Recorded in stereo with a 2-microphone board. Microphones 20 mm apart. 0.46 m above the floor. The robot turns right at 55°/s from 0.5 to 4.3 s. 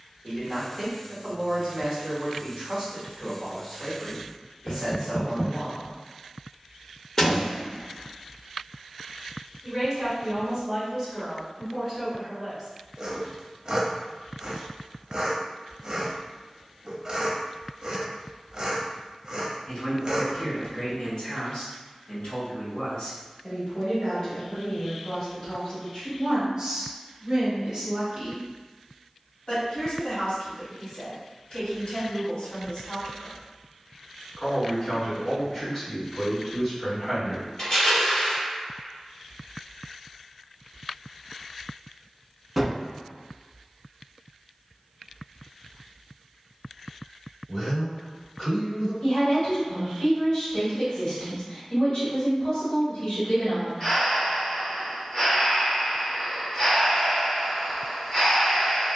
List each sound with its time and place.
0.2 s a man speaking: 170° left, 1.5 m; by 5.7 s 20° left, 1.5 m
4.7 s knocking: 5° left (ahead or behind), 0.5 m
7.2 s a door slam: 20° left (ahead or behind), 0.7 m
9.6 s a woman speaking: 5° right (ahead or behind), 1.3 m
13.0 s sawing: 40° right (ahead or behind), 0.5 m
19.7 s a man speaking: 60° left (ahead or behind), 1.8 m
23.4 s a woman speaking: 35° left (ahead or behind), 1.3 m
26.2 s a woman speaking: 30° right (ahead or behind), 1.0 m
29.5 s a woman speaking: 60° left (ahead or behind), 1.6 m
34.4 s a man speaking: 5° left (ahead or behind), 2.0 m
37.6 s crushing: 45° left (ahead or behind), 2.0 m
42.6 s a gunshot: centre (ahead or behind), 0.7 m
47.5 s a man speaking: 30° left (ahead or behind), 1.9 m
49.0 s a woman speaking: 50° left (ahead or behind), 1.8 m
53.8 s breathing: 25° left (ahead or behind), 1.6 m